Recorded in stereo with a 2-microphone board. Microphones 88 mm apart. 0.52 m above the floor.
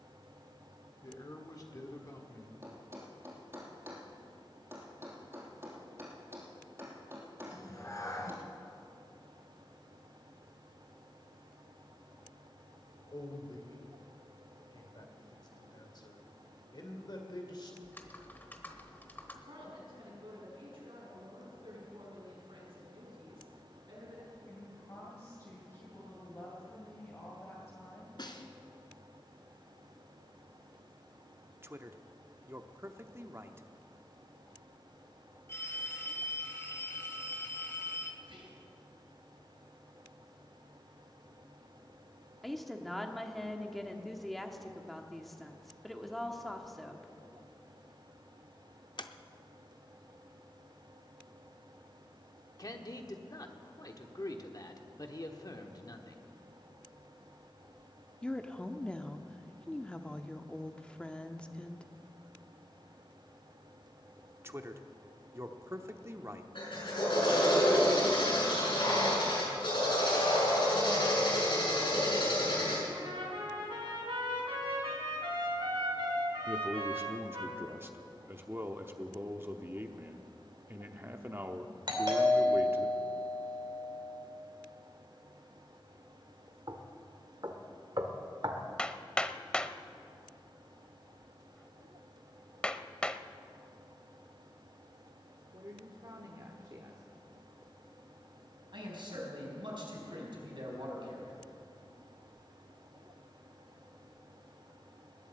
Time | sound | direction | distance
1.0 | a man speaking | 45° left (ahead or behind) | 1.6 m
2.6 | a thud | 30° right (ahead or behind) | 3 m
7.5 | a cat meowing | 40° left (ahead or behind) | 2.0 m
13.1 | a man speaking | 55° left (ahead or behind) | 2.5 m
17.8 | typing on a keyboard | 20° left (ahead or behind) | 1.1 m
19.4 | a woman speaking | 80° right | 6 m
24.4 | a woman speaking | 35° left (ahead or behind) | 2.5 m
28.2 | a snare drum | 55° left (ahead or behind) | 1.5 m
31.6 | a man speaking | 30° right (ahead or behind) | 0.7 m
35.5 | a phone ringing | 30° left (ahead or behind) | 1.8 m
38.2 | whispering | 70° right (ahead or behind) | 2.5 m
42.4 | a woman speaking | centre (ahead or behind) | 1.1 m
49.0 | a sliding door | 60° left (ahead or behind) | 0.6 m
52.6 | a man speaking | 45° left (ahead or behind) | 1.2 m
58.2 | a woman speaking | 10° left (ahead or behind) | 0.7 m
64.4 | a man speaking | 30° right (ahead or behind) | 0.8 m
66.5 | a drill | 70° left (ahead or behind) | 5.5 m
72.9 | a trumpet | 75° right (ahead or behind) | 4 m
76.5 | a man speaking | 25° right (ahead or behind) | 0.9 m
81.9 | a doorbell | 55° right (ahead or behind) | 2.5 m
86.7 | knocking | 50° right (ahead or behind) | 1.2 m
88.8 | hammering | 10° left (ahead or behind) | 0.5 m
95.5 | a woman speaking | 45° right (ahead or behind) | 1.2 m
98.7 | a man speaking | 65° right (ahead or behind) | 4.5 m